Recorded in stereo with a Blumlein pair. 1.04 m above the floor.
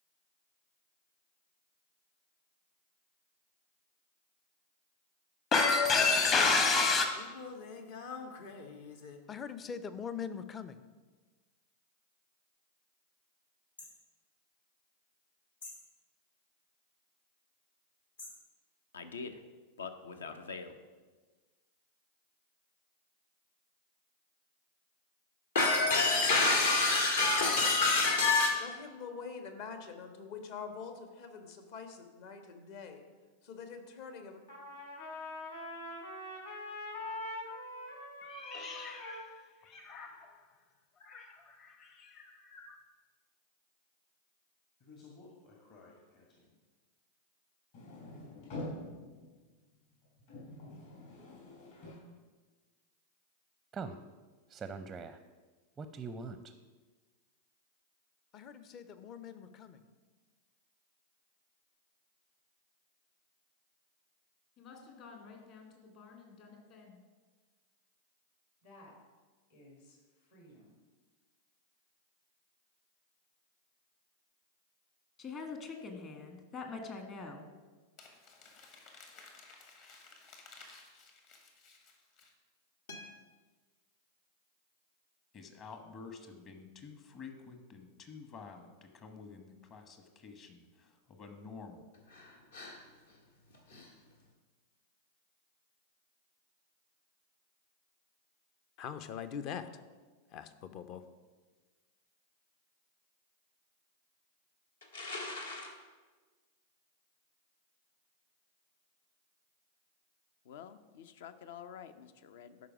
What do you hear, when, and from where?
5.5 s breaking glass: 30° left, 1.2 m
7.2 s singing: 50° left, 1.0 m
9.3 s a man speaking: 20° left, 0.5 m
13.8 s hammering: 65° left, 2.5 m
18.9 s a man speaking: 70° left, 0.8 m
25.6 s breaking glass: 60° left, 1.6 m
28.6 s a woman speaking: 50° left, 1.3 m
34.5 s a trumpet: 65° left, 2.5 m
38.2 s a cat meowing: 35° left, 1.1 m
44.8 s a man speaking: 45° left, 1.9 m
47.7 s a sliding door: 55° left, 4.5 m
53.7 s a man speaking: 20° right, 0.5 m
58.3 s a man speaking: 35° left, 0.7 m
64.6 s a woman speaking: 40° left, 2.5 m
68.6 s a woman speaking: 65° left, 5 m
75.2 s a woman speaking: 30° left, 1.5 m
78.0 s crumpling: 45° left, 1.7 m
82.9 s a guitar: 65° left, 1.5 m
85.3 s a man speaking: 30° left, 1.3 m
91.9 s breathing: 70° left, 1.8 m
98.8 s a man speaking: 40° left, 0.7 m
104.8 s crushing: 65° left, 1.3 m
110.5 s a man speaking: 55° left, 0.6 m